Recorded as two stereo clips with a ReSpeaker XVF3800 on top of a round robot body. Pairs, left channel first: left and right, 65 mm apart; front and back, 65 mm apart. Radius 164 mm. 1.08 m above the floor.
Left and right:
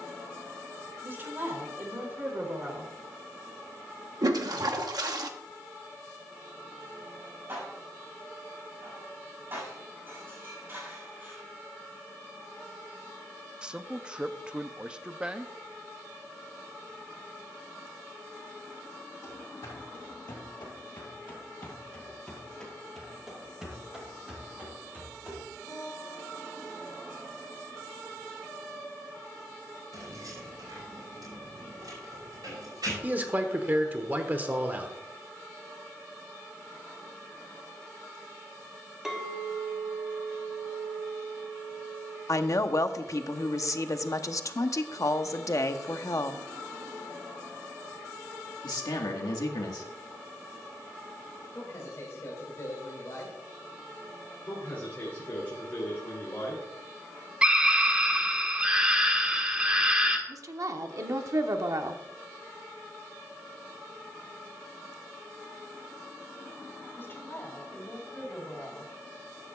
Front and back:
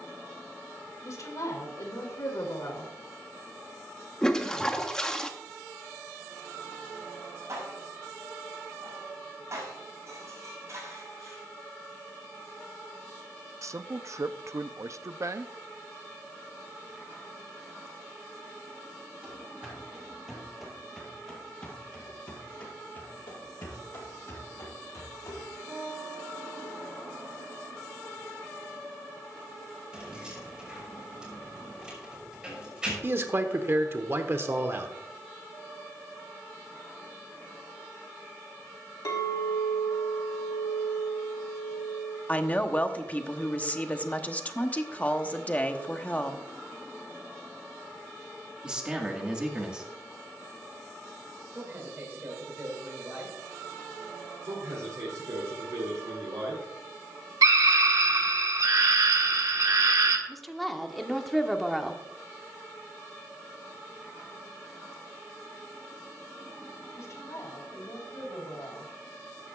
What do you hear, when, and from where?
1.0 s a woman speaking: 35° right, 3 m
4.2 s a toilet flushing: 80° right, 1.1 m
7.5 s dishes clattering: 145° right, 6 m
13.6 s a man speaking: 160° right, 0.6 m
19.2 s running footsteps: 110° left, 3.5 m; by 25.5 s 25° right, 4 m
25.7 s a guitar: 110° left, 4.5 m
29.9 s keys jangling: 105° right, 5.5 m
33.0 s a man speaking: 140° right, 1.1 m
39.0 s a clink: 5° right, 2.5 m
42.3 s a woman speaking: 65° left, 0.9 m
48.6 s a man speaking: 105° left, 1.6 m
51.5 s a man speaking: 130° left, 2.5 m
54.4 s a man speaking: 150° left, 2.5 m
57.4 s a scream: 165° right, 1.8 m
60.3 s a woman speaking: 90° right, 1.0 m
66.9 s a woman speaking: 35° left, 3 m